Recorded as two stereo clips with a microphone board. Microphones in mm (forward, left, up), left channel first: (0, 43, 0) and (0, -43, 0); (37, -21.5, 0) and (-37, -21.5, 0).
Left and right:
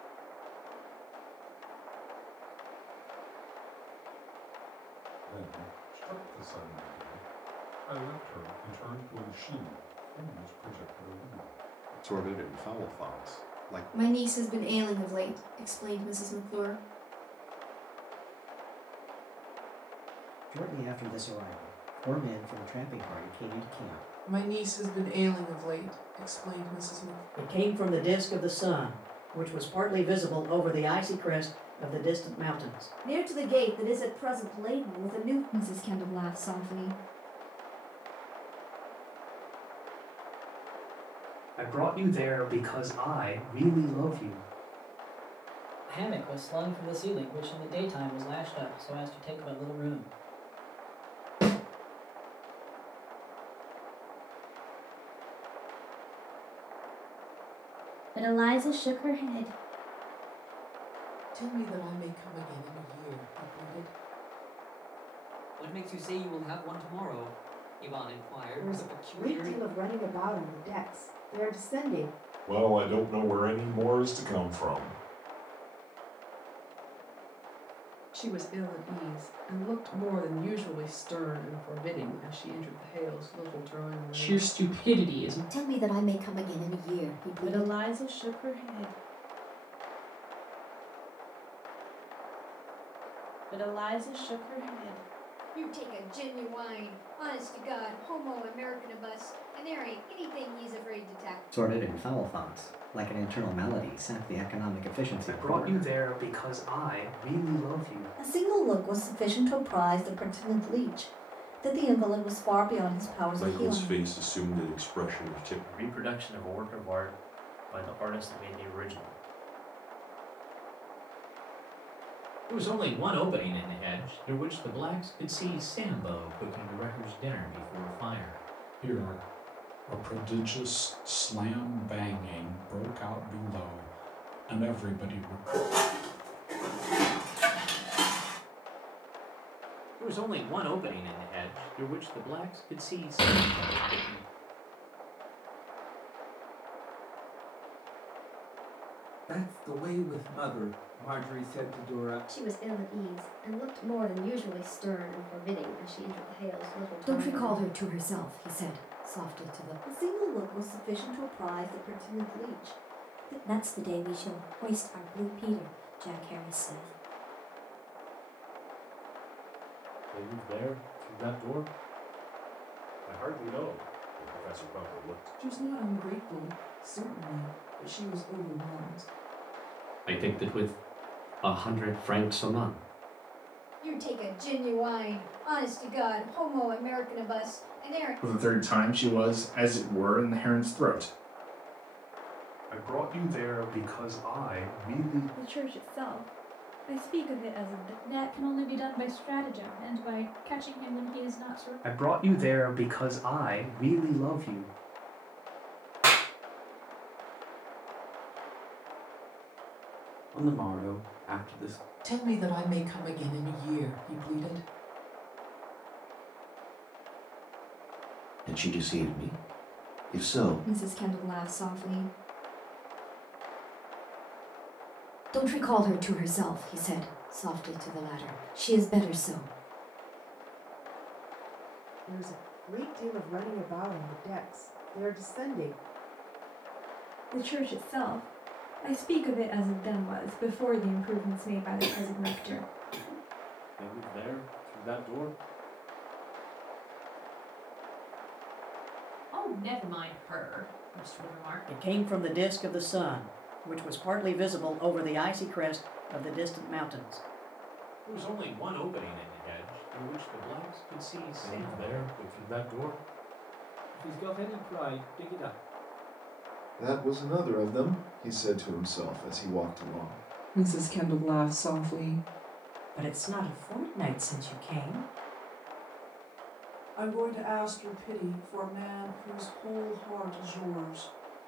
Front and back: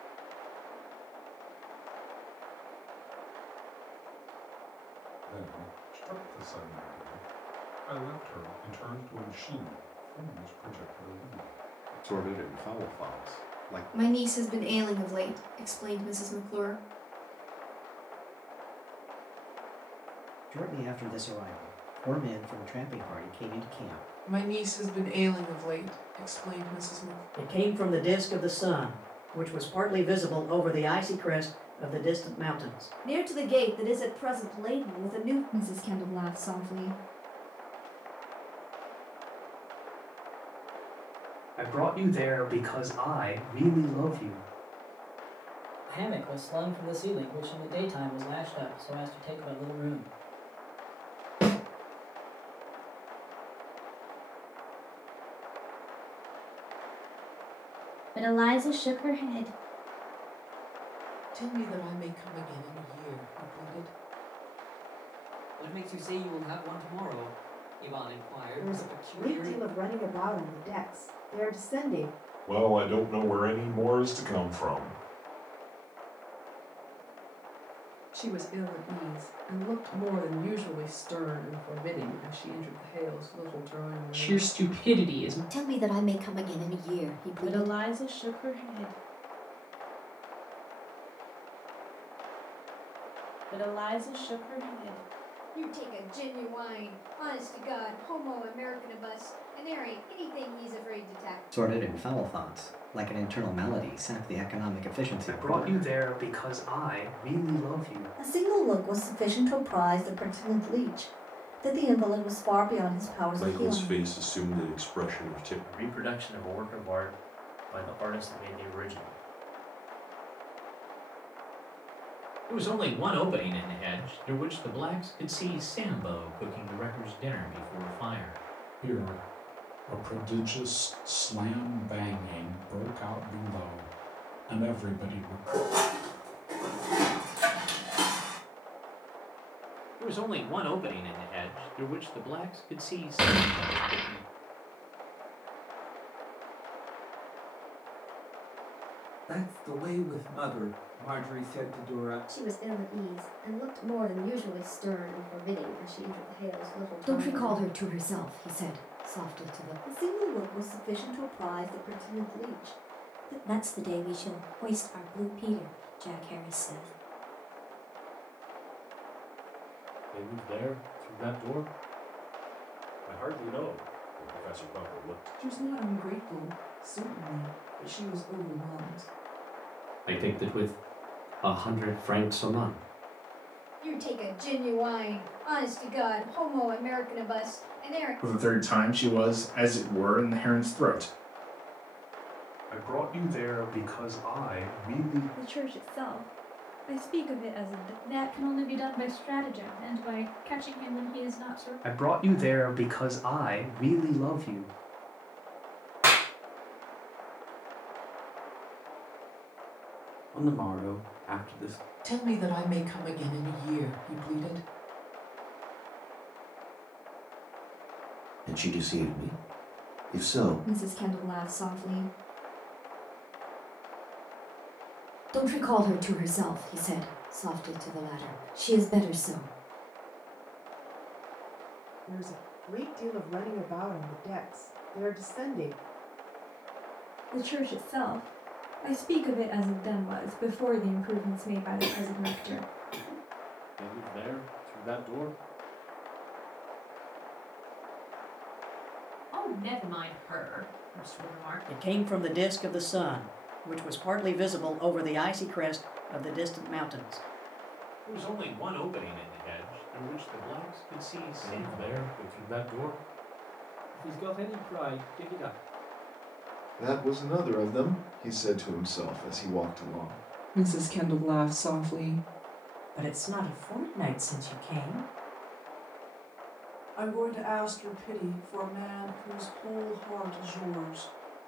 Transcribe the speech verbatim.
Then, struck with a sudden idea, I left her and turned to a machine from which projected a lead. Absorbed in foul thoughts, like... My niece has been ailing of late, explained Missus McClure. Shortly after this arrival, four men from a tramping party came into camp. My niece has been ailing of late, explained Missus McClure. It came from the disk of the sun, which was partly visible over the icy crest of the distant mountains. Near to the gate that is at present laden with a new... Missus Kendall laughed softly. I brought you there because I really love you. A hammock was slung from the ceiling, which in the daytime was lashed up so as to take up a little room. But Eliza shook her head. Tell me that I may come again in a year, he pleaded. What makes you say you will have one tomorrow? Yvonne inquired. There's a great deal of running about on the decks. They are descending. Well, I don't know where any more is to come from. She was ill at ease, and looked more than usually stern and forbidding as she entered the Hales' little drawing room. Sheer stupidity, isn't it? Tell me that I may come again in a year, he pleaded. But Eliza shook her head. But Eliza shook her head. You take a genuine, honest to God, homo American of us, and there ain't anything he's afraid to tackle. Sordid and foul thoughts, like an internal malady, sap the economic efficiency. I brought you there because I really love you. A single look was sufficient to apprise the petulant leech that the invalid was far beyond his powers of healing. Michael's face assumed an expression of tip. Reproduction of a work of art by the artist that made the original. There was only one opening in the hedge, through which the blacks could see Sambo cooking the wrecker's dinner before the fire. Here, a prodigious slam-banging broke out below, and everybody recorded. There was only one opening in the hedge, through which the blacks could see Sambo cooking. That's the way with Mother, Marjorie said to Dora. She was ill at ease, and looked more than usually stern and forbidding as she entered the Hales' little Don't room. Recall her to herself, he said, softly to them. A single look was sufficient to apprise the pertinent leech. That's the day we shall hoist our Blue Peter, Jack Harris said. They moved there, through that door? I hardly know, Professor Bumper looked. She was not ungrateful, certainly, but she was overwhelmed. I think that with a hundred francs a month. You take a genuine, honest to God, homo American of us, and there... For the third time she was, as it were, in the heron's throat. I brought you there because I really... The church itself. I speak of it as a... That can only be done by stratagem, and by catching him when he is not certain. I brought you there because I really love you. On the morrow, after this... Tell me that I may come again in a year, he pleaded. Had she deceived me? If so... Missus Kendall laughed softly. Don't recall her to herself, he said, softly to the latter. She is better so. There's a great deal of running about on the decks. They are descending. The church itself. I speak of it as it then was, before the improvements made by the present rector. They moved there, through that door? Oh, never mind her, Mister remarked. It came from the disk of the sun, which was partly visible over the icy crest of the distant mountains. There was only one opening in the hedge, through which the blacks could see Sam there, through that door. If he's got any pride, dig it up. That was another of them, he said to himself as he walked along. Missus Kendall laughed softly. But it's not a fortnight since you came. I'm going to ask your pity for a man whose whole heart is yours.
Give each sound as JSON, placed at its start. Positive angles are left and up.
{"t": 5.3, "sound": "a man speaking", "azimuth_deg": -90, "distance_m": 2.5}
{"t": 12.0, "sound": "a man speaking", "azimuth_deg": -10, "distance_m": 0.6}
{"t": 13.9, "sound": "a woman speaking", "azimuth_deg": -90, "distance_m": 1.7}
{"t": 20.5, "sound": "a man speaking", "azimuth_deg": -75, "distance_m": 2.0}
{"t": 24.3, "sound": "a woman speaking", "azimuth_deg": -85, "distance_m": 2.5}
{"t": 27.4, "sound": "a man speaking", "azimuth_deg": -80, "distance_m": 1.8}
{"t": 33.0, "sound": "a woman speaking", "azimuth_deg": -85, "distance_m": 0.7}
{"t": 35.5, "sound": "a woman speaking", "azimuth_deg": 150, "distance_m": 0.6}
{"t": 41.6, "sound": "a man speaking", "azimuth_deg": -115, "distance_m": 1.7}
{"t": 45.9, "sound": "a man speaking", "azimuth_deg": -165, "distance_m": 1.6}
{"t": 51.4, "sound": "a snare drum", "azimuth_deg": -110, "distance_m": 1.8}
{"t": 58.1, "sound": "a woman speaking", "azimuth_deg": -75, "distance_m": 2.0}
{"t": 61.3, "sound": "a woman speaking", "azimuth_deg": -80, "distance_m": 1.5}
{"t": 65.6, "sound": "a man speaking", "azimuth_deg": 170, "distance_m": 1.3}
{"t": 68.6, "sound": "a woman speaking", "azimuth_deg": -55, "distance_m": 1.8}
{"t": 72.5, "sound": "a man speaking", "azimuth_deg": -100, "distance_m": 2.5}
{"t": 78.1, "sound": "a woman speaking", "azimuth_deg": -160, "distance_m": 1.0}
{"t": 84.1, "sound": "a woman speaking", "azimuth_deg": -105, "distance_m": 2.0}
{"t": 85.5, "sound": "a woman speaking", "azimuth_deg": 85, "distance_m": 0.8}
{"t": 87.5, "sound": "a woman speaking", "azimuth_deg": -65, "distance_m": 0.7}
{"t": 93.5, "sound": "a woman speaking", "azimuth_deg": -20, "distance_m": 1.4}
{"t": 95.5, "sound": "a woman speaking", "azimuth_deg": -10, "distance_m": 0.8}
{"t": 101.5, "sound": "a man speaking", "azimuth_deg": 90, "distance_m": 0.6}
{"t": 105.3, "sound": "a man speaking", "azimuth_deg": -100, "distance_m": 1.8}
{"t": 108.2, "sound": "a woman speaking", "azimuth_deg": -145, "distance_m": 1.7}
{"t": 113.4, "sound": "a man speaking", "azimuth_deg": 50, "distance_m": 0.9}
{"t": 115.7, "sound": "a man speaking", "azimuth_deg": -30, "distance_m": 1.1}
{"t": 122.5, "sound": "a man speaking", "azimuth_deg": -85, "distance_m": 2.5}
{"t": 128.8, "sound": "a man speaking", "azimuth_deg": 175, "distance_m": 1.7}
{"t": 135.5, "sound": "dishes clattering", "azimuth_deg": 175, "distance_m": 1.0}
{"t": 140.0, "sound": "a man speaking", "azimuth_deg": -55, "distance_m": 0.8}
{"t": 143.2, "sound": "an explosion", "azimuth_deg": 100, "distance_m": 0.5}
{"t": 149.3, "sound": "a man speaking", "azimuth_deg": 90, "distance_m": 1.4}
{"t": 152.3, "sound": "a woman speaking", "azimuth_deg": 165, "distance_m": 1.5}
{"t": 157.1, "sound": "a woman speaking", "azimuth_deg": -125, "distance_m": 0.7}
{"t": 159.8, "sound": "a woman speaking", "azimuth_deg": -40, "distance_m": 0.8}
{"t": 163.4, "sound": "a woman speaking", "azimuth_deg": -60, "distance_m": 1.0}
{"t": 170.1, "sound": "a man speaking", "azimuth_deg": -55, "distance_m": 1.8}
{"t": 173.1, "sound": "a man speaking", "azimuth_deg": -55, "distance_m": 1.0}
{"t": 175.4, "sound": "a woman speaking", "azimuth_deg": -100, "distance_m": 1.2}
{"t": 180.1, "sound": "a man speaking", "azimuth_deg": -165, "distance_m": 1.0}
{"t": 183.8, "sound": "a woman speaking", "azimuth_deg": -105, "distance_m": 3.0}
{"t": 188.2, "sound": "a man speaking", "azimuth_deg": -90, "distance_m": 1.1}
{"t": 192.7, "sound": "a man speaking", "azimuth_deg": -40, "distance_m": 1.2}
{"t": 195.4, "sound": "a woman speaking", "azimuth_deg": -55, "distance_m": 0.6}
{"t": 198.0, "sound": "a woman speaking", "azimuth_deg": -60, "distance_m": 2.5}
{"t": 201.8, "sound": "a man speaking", "azimuth_deg": -80, "distance_m": 0.6}
{"t": 206.0, "sound": "a clap", "azimuth_deg": -135, "distance_m": 0.7}
{"t": 210.3, "sound": "a man speaking", "azimuth_deg": -50, "distance_m": 0.9}
{"t": 212.0, "sound": "a woman speaking", "azimuth_deg": -60, "distance_m": 1.5}
{"t": 218.5, "sound": "a man speaking", "azimuth_deg": 160, "distance_m": 1.1}
{"t": 220.7, "sound": "a woman speaking", "azimuth_deg": 0, "distance_m": 1.0}
{"t": 225.3, "sound": "a woman speaking", "azimuth_deg": 170, "distance_m": 1.4}
{"t": 232.1, "sound": "a woman speaking", "azimuth_deg": -55, "distance_m": 2.0}
{"t": 237.3, "sound": "a woman speaking", "azimuth_deg": 150, "distance_m": 1.5}
{"t": 241.8, "sound": "a cough", "azimuth_deg": -110, "distance_m": 1.4}
{"t": 243.8, "sound": "a man speaking", "azimuth_deg": 50, "distance_m": 0.6}
{"t": 249.3, "sound": "a woman speaking", "azimuth_deg": -60, "distance_m": 1.9}
{"t": 251.7, "sound": "a man speaking", "azimuth_deg": -90, "distance_m": 0.6}
{"t": 258.1, "sound": "a man speaking", "azimuth_deg": -110, "distance_m": 2.5}
{"t": 261.4, "sound": "a man speaking", "azimuth_deg": -135, "distance_m": 0.9}
{"t": 263.9, "sound": "a man speaking", "azimuth_deg": 65, "distance_m": 0.8}
{"t": 266.8, "sound": "a man speaking", "azimuth_deg": -75, "distance_m": 1.3}
{"t": 270.6, "sound": "a woman speaking", "azimuth_deg": 85, "distance_m": 0.8}
{"t": 272.9, "sound": "a woman speaking", "azimuth_deg": -150, "distance_m": 1.7}
{"t": 277.0, "sound": "a woman speaking", "azimuth_deg": -65, "distance_m": 2.5}